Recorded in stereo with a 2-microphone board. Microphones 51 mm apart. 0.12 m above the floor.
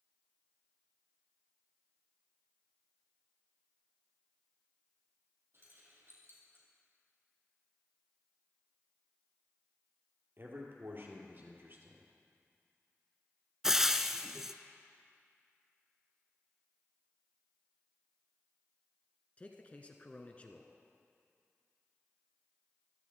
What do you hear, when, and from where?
5.5 s keys jangling: 50° right (ahead or behind), 3 m
10.4 s a man speaking: 45° right (ahead or behind), 2.5 m
13.6 s frying: 10° right (ahead or behind), 0.5 m
19.4 s a man speaking: 25° left (ahead or behind), 1.1 m